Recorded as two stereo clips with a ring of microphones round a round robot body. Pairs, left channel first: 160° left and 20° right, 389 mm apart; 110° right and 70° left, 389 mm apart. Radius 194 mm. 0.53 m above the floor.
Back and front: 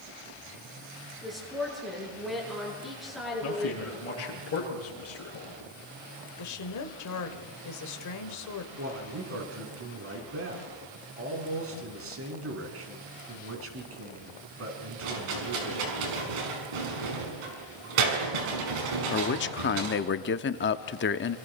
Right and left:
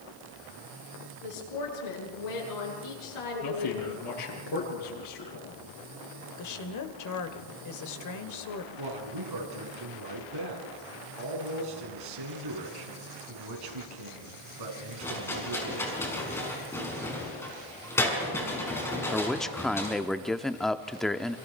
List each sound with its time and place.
1.2 s a woman speaking: 115° right, 8 m
3.4 s a man speaking: 145° right, 7.5 m
6.4 s a woman speaking: 155° right, 1.8 m
8.8 s a man speaking: 35° left, 5 m
15.0 s a rattle: 30° right, 6 m
19.1 s a man speaking: 160° left, 0.7 m